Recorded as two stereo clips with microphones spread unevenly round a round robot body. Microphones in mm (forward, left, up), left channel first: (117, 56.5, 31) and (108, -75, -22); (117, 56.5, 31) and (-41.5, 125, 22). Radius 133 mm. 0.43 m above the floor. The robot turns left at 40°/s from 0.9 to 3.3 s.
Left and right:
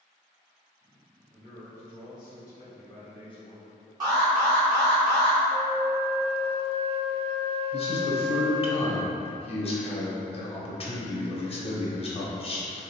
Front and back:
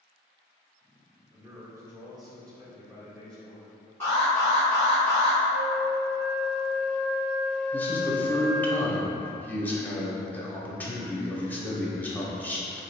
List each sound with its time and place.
1.3 s a man speaking: 140° right, 1.3 m; by 3.9 s 140° left, 1.3 m
4.0 s an alarm: 100° right, 1.9 m
5.5 s a flute: 40° right, 0.8 m
7.7 s a man speaking: 50° left, 0.8 m